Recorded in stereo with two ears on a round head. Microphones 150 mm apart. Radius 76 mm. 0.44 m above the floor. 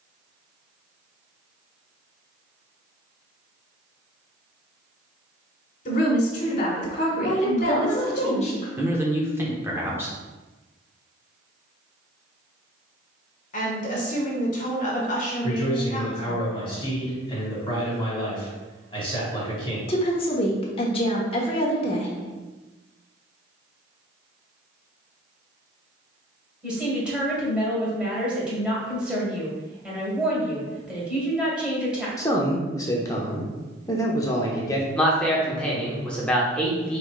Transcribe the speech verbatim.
Well, there was a house sooner than you think, perhaps. and assuming the tone of an usher being Rejoicing in the power of my outsider. steed and in the pride of my life, I sat like a king. Two pence a week and jam every other day. You seem determined to meddle with matters that do not concern you, and I warn you that if you do not change your ta- Some, said Tom, but that was all I could get. My fair companion was about eight feet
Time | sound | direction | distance
5.8 | a woman speaking | 40° left (ahead or behind) | 1.9 m
7.2 | a woman speaking | 40° left (ahead or behind) | 1.0 m
8.8 | a man speaking | 15° right (ahead or behind) | 0.9 m
13.5 | a woman speaking | 45° left (ahead or behind) | 1.5 m
15.4 | a man speaking | 25° left (ahead or behind) | 1.6 m
19.9 | a woman speaking | 35° left (ahead or behind) | 1.0 m
26.6 | a woman speaking | 5° right (ahead or behind) | 1.8 m
32.2 | a man speaking | 20° left (ahead or behind) | 0.8 m
35.0 | a man speaking | 5° left (ahead or behind) | 0.9 m